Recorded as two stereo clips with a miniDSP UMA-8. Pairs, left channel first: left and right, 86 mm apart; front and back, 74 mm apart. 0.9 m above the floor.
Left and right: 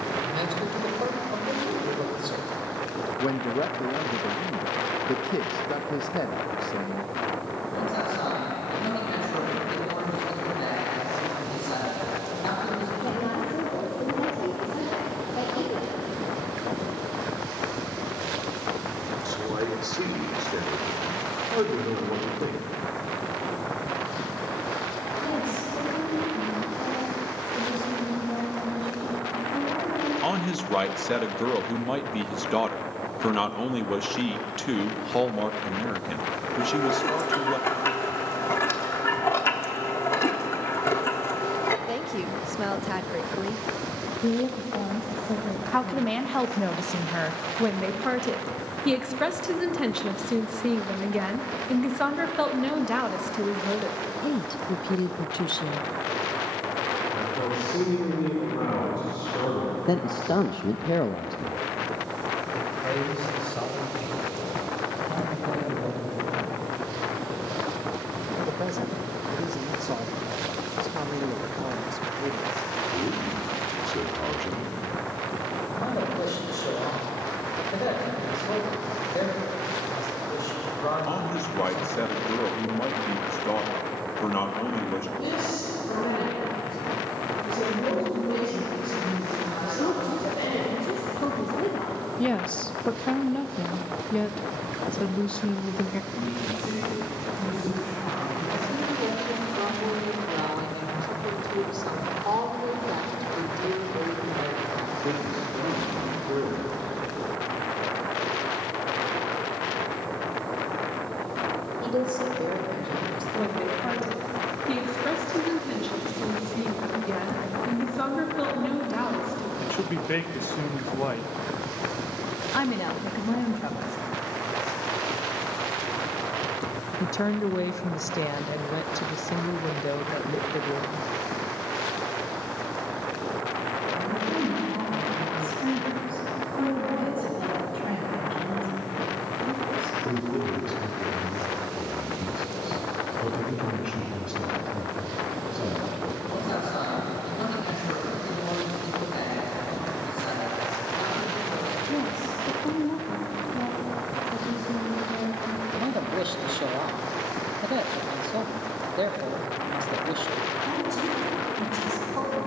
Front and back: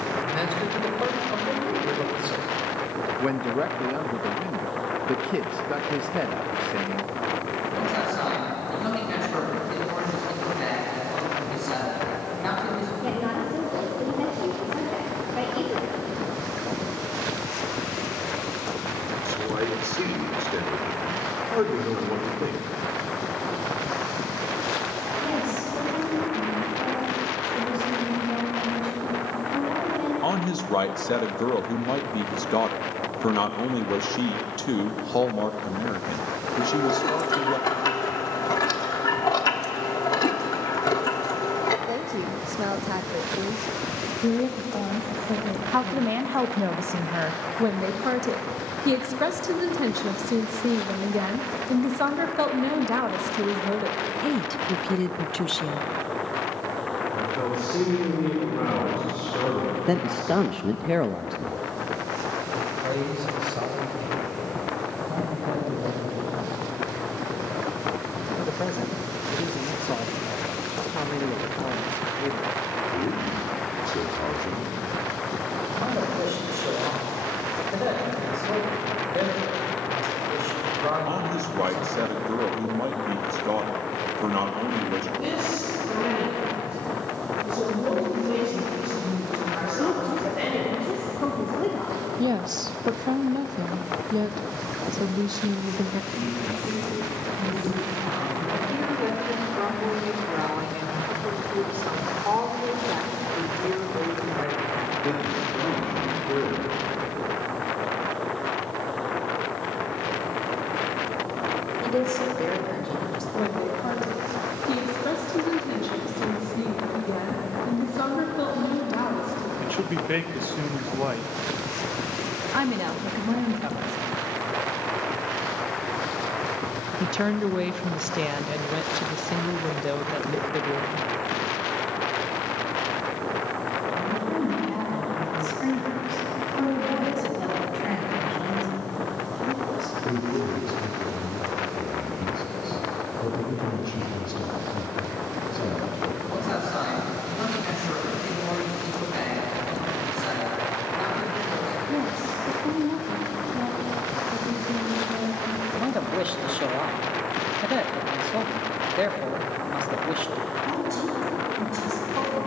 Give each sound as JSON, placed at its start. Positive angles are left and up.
{"t": 0.2, "sound": "a man speaking", "azimuth_deg": -110, "distance_m": 3.0}
{"t": 3.2, "sound": "a man speaking", "azimuth_deg": 110, "distance_m": 0.8}
{"t": 7.7, "sound": "a man speaking", "azimuth_deg": 90, "distance_m": 8.0}
{"t": 13.0, "sound": "a woman speaking", "azimuth_deg": 105, "distance_m": 2.5}
{"t": 19.2, "sound": "a man speaking", "azimuth_deg": -130, "distance_m": 2.0}
{"t": 25.2, "sound": "a woman speaking", "azimuth_deg": 105, "distance_m": 7.0}
{"t": 30.2, "sound": "a man speaking", "azimuth_deg": -5, "distance_m": 0.9}
{"t": 36.6, "sound": "dishes clattering", "azimuth_deg": 30, "distance_m": 1.3}
{"t": 41.9, "sound": "a woman speaking", "azimuth_deg": -175, "distance_m": 0.9}
{"t": 44.2, "sound": "a woman speaking", "azimuth_deg": 50, "distance_m": 1.3}
{"t": 45.7, "sound": "a woman speaking", "azimuth_deg": 170, "distance_m": 0.9}
{"t": 47.6, "sound": "a woman speaking", "azimuth_deg": -170, "distance_m": 1.2}
{"t": 54.2, "sound": "a woman speaking", "azimuth_deg": 85, "distance_m": 0.6}
{"t": 57.1, "sound": "a man speaking", "azimuth_deg": 65, "distance_m": 3.5}
{"t": 59.9, "sound": "a man speaking", "azimuth_deg": 100, "distance_m": 0.5}
{"t": 62.5, "sound": "a man speaking", "azimuth_deg": 165, "distance_m": 3.5}
{"t": 65.1, "sound": "a man speaking", "azimuth_deg": -160, "distance_m": 5.0}
{"t": 68.4, "sound": "a man speaking", "azimuth_deg": -60, "distance_m": 1.2}
{"t": 72.9, "sound": "a man speaking", "azimuth_deg": 0, "distance_m": 2.0}
{"t": 75.7, "sound": "a man speaking", "azimuth_deg": 135, "distance_m": 5.0}
{"t": 81.0, "sound": "a man speaking", "azimuth_deg": 145, "distance_m": 1.6}
{"t": 85.2, "sound": "a woman speaking", "azimuth_deg": 105, "distance_m": 9.5}
{"t": 89.8, "sound": "a woman speaking", "azimuth_deg": 70, "distance_m": 2.5}
{"t": 92.2, "sound": "a woman speaking", "azimuth_deg": 165, "distance_m": 0.8}
{"t": 96.1, "sound": "a man speaking", "azimuth_deg": 135, "distance_m": 8.0}
{"t": 98.7, "sound": "a woman speaking", "azimuth_deg": -120, "distance_m": 2.5}
{"t": 105.0, "sound": "a man speaking", "azimuth_deg": -75, "distance_m": 3.0}
{"t": 111.8, "sound": "a woman speaking", "azimuth_deg": -80, "distance_m": 3.0}
{"t": 113.3, "sound": "a woman speaking", "azimuth_deg": 10, "distance_m": 2.5}
{"t": 119.6, "sound": "a man speaking", "azimuth_deg": 135, "distance_m": 1.0}
{"t": 122.5, "sound": "a woman speaking", "azimuth_deg": 140, "distance_m": 1.4}
{"t": 127.0, "sound": "a woman speaking", "azimuth_deg": 105, "distance_m": 0.7}
{"t": 133.9, "sound": "a woman speaking", "azimuth_deg": -90, "distance_m": 8.0}
{"t": 140.0, "sound": "a man speaking", "azimuth_deg": -10, "distance_m": 5.0}
{"t": 146.3, "sound": "a man speaking", "azimuth_deg": 85, "distance_m": 8.0}
{"t": 151.9, "sound": "a woman speaking", "azimuth_deg": 135, "distance_m": 2.0}
{"t": 155.7, "sound": "a man speaking", "azimuth_deg": -110, "distance_m": 1.3}
{"t": 160.6, "sound": "a woman speaking", "azimuth_deg": -140, "distance_m": 5.5}